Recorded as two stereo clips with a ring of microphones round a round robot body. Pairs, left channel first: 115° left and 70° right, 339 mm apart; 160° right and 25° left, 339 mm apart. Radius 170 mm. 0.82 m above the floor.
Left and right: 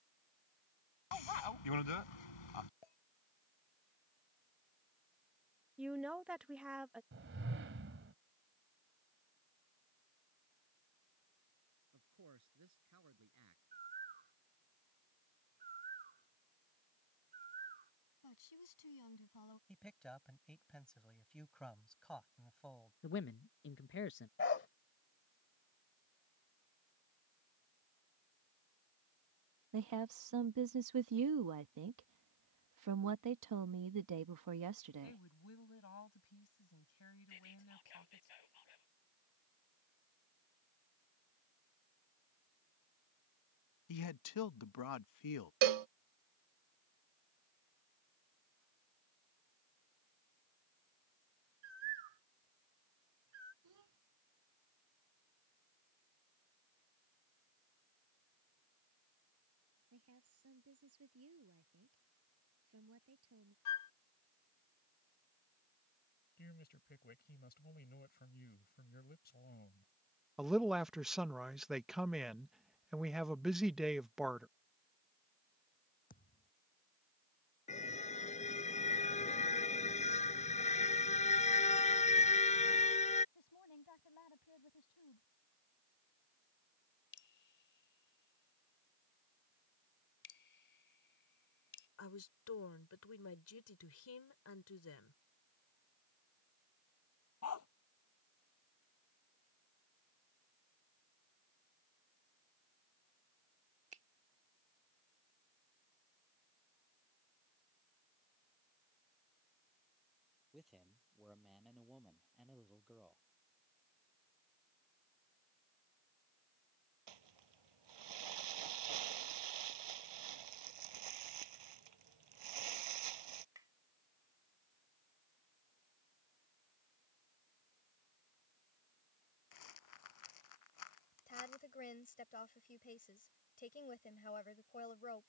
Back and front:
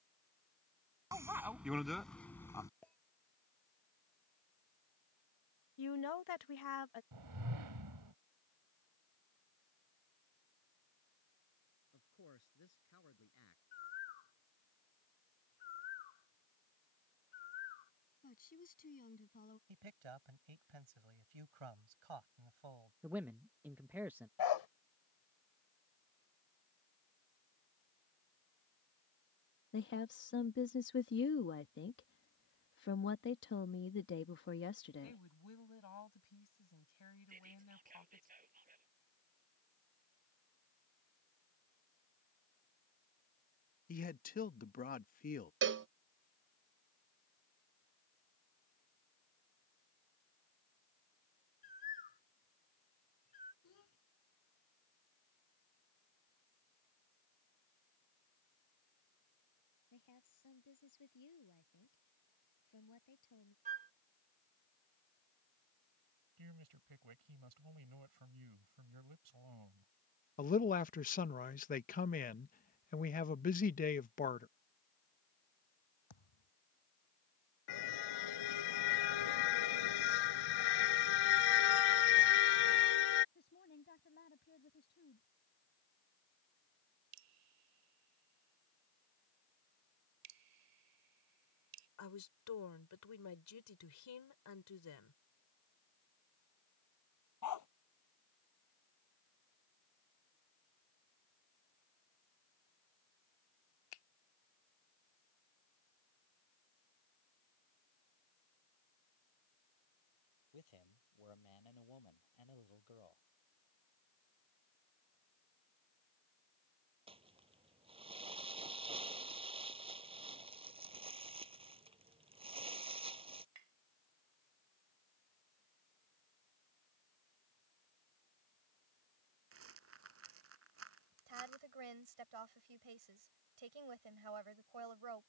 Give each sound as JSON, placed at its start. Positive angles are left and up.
{"t": 1.1, "sound": "a bicycle bell", "azimuth_deg": 105}
{"t": 2.8, "sound": "a clink", "azimuth_deg": 115}
{"t": 5.8, "sound": "a woman speaking", "azimuth_deg": -155}
{"t": 7.1, "sound": "a whoosh", "azimuth_deg": -10}
{"t": 11.9, "sound": "a man speaking", "azimuth_deg": -110}
{"t": 13.7, "sound": "a bird", "azimuth_deg": -135}
{"t": 18.2, "sound": "a woman speaking", "azimuth_deg": 135}
{"t": 19.7, "sound": "a man speaking", "azimuth_deg": 25}
{"t": 23.0, "sound": "a man speaking", "azimuth_deg": 105}
{"t": 24.4, "sound": "a dog barking", "azimuth_deg": 170}
{"t": 29.7, "sound": "a woman speaking", "azimuth_deg": -100}
{"t": 35.0, "sound": "a woman speaking", "azimuth_deg": 160}
{"t": 37.3, "sound": "whispering", "azimuth_deg": 90}
{"t": 43.9, "sound": "a man speaking", "azimuth_deg": 140}
{"t": 45.6, "sound": "a cowbell", "azimuth_deg": -35}
{"t": 51.6, "sound": "a bird", "azimuth_deg": -90}
{"t": 53.6, "sound": "a child speaking", "azimuth_deg": -105}
{"t": 59.9, "sound": "a woman speaking", "azimuth_deg": -120}
{"t": 63.6, "sound": "a flute", "azimuth_deg": 85}
{"t": 66.4, "sound": "a man speaking", "azimuth_deg": 50}
{"t": 70.4, "sound": "a man speaking", "azimuth_deg": -155}
{"t": 76.1, "sound": "a thud", "azimuth_deg": 180}
{"t": 77.7, "sound": "a car horn", "azimuth_deg": -175}
{"t": 83.3, "sound": "a woman speaking", "azimuth_deg": 140}
{"t": 87.1, "sound": "dripping", "azimuth_deg": 55}
{"t": 92.0, "sound": "a woman speaking", "azimuth_deg": 160}
{"t": 97.4, "sound": "a dog barking", "azimuth_deg": 160}
{"t": 103.9, "sound": "a finger snap", "azimuth_deg": -140}
{"t": 110.5, "sound": "a man speaking", "azimuth_deg": -155}
{"t": 117.1, "sound": "crumpling", "azimuth_deg": -50}
{"t": 123.5, "sound": "tapping", "azimuth_deg": 15}
{"t": 129.5, "sound": "a rattle", "azimuth_deg": 75}
{"t": 131.3, "sound": "a woman speaking", "azimuth_deg": 45}